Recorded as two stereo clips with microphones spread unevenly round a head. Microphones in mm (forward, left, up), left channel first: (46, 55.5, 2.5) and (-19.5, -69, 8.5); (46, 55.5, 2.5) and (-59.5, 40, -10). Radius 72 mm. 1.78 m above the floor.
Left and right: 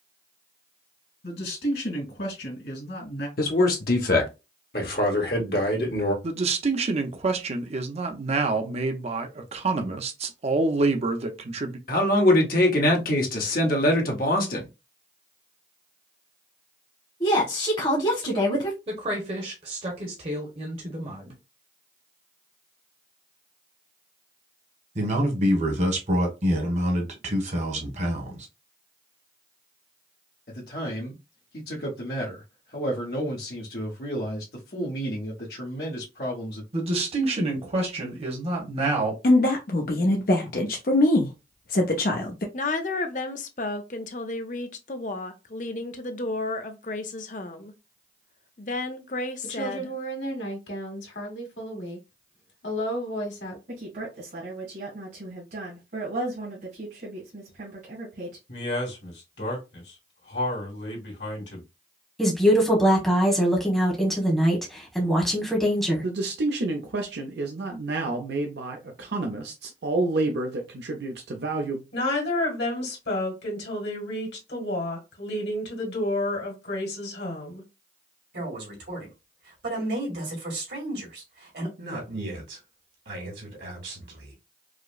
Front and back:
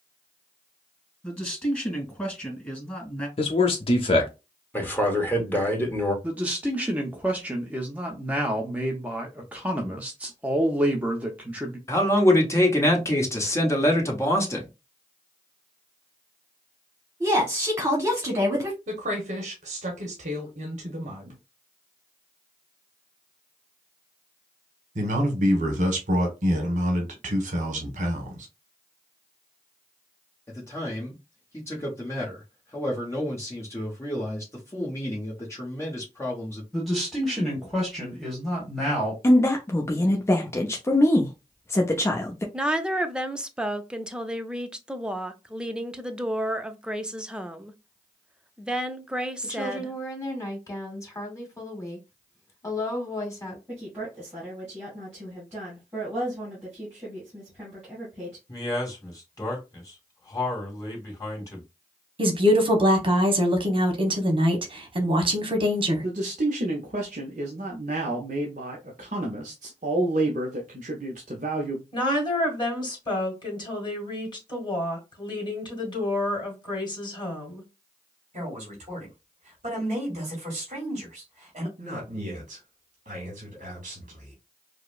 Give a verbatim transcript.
The distinction in question is not na- His worst defect. My father had died at Nor. The distinction in question is not now made by economists, all labor that contribute. How long would it take in that case to send a letter to Boston? Yes, she called yesterday with her... The crayfish stuck his tail into the mud. The amount of beaver thus brought in amounted to two thousand pounds. At the time, he took up the matter. However, no one seems to have realized the full meaning of the tremendous problems of... The distinction in question is not now... And that will be an advantage for me, said the child. Neither of them spoke until they reached the walk leading to the door of Grace's home. Then Grace the said... The children were in their nightgowns, hardly full awake. A low voice out. Mickey burnt this letter, which he ought not to have done, for it was one of the few tributes Miss Pembroke ever paid. Miasma's darkness, horror lay behind him. His beautiful black eyes are looking out into the night and watching for danger. The distinction in question is not now made by economists, all labor that contributes to value. Neither of them spoke until they reached the walk leading to the door of Grace's home. Carol was retorting. But a maid does it for strangers. And not yet, I answered absently.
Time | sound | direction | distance
1.2 | a man speaking | 85° left | 2 m
3.4 | a man speaking | 40° left | 0.8 m
4.7 | a man speaking | 75° left | 1.5 m
6.2 | a man speaking | 90° right | 0.6 m
11.9 | a man speaking | 60° left | 1.1 m
17.2 | a woman speaking | 120° left | 1.1 m
18.9 | a woman speaking | 165° right | 1.0 m
24.9 | a man speaking | 160° right | 1.2 m
30.5 | a man speaking | 70° left | 1.0 m
36.7 | a man speaking | 75° right | 1.2 m
39.2 | a woman speaking | 65° left | 0.7 m
42.5 | a woman speaking | 105° left | 0.6 m
49.4 | a woman speaking | 70° left | 1.8 m
53.7 | a woman speaking | 95° right | 1.8 m
58.5 | a man speaking | 65° left | 2.0 m
62.2 | a woman speaking | 150° left | 1.0 m
66.0 | a man speaking | 135° right | 0.6 m
71.9 | a woman speaking | 55° left | 2.0 m
78.3 | a man speaking | 125° right | 2.5 m
81.8 | a man speaking | 130° right | 2.5 m